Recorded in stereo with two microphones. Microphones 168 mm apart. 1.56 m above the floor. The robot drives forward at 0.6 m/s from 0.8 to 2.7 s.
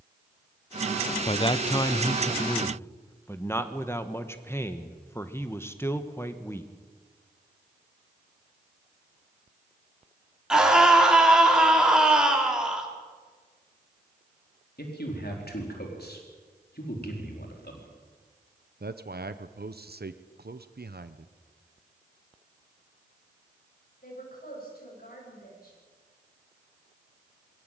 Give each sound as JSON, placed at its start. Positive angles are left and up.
{"t": 1.3, "sound": "a man speaking", "side_deg": 40, "distance_m": 0.5}
{"t": 10.5, "sound": "a scream", "side_deg": -5, "distance_m": 4.0}
{"t": 14.8, "sound": "a man speaking", "side_deg": 75, "distance_m": 4.0}
{"t": 18.8, "sound": "a man speaking", "side_deg": -70, "distance_m": 0.9}
{"t": 24.0, "sound": "a woman speaking", "side_deg": 65, "distance_m": 9.5}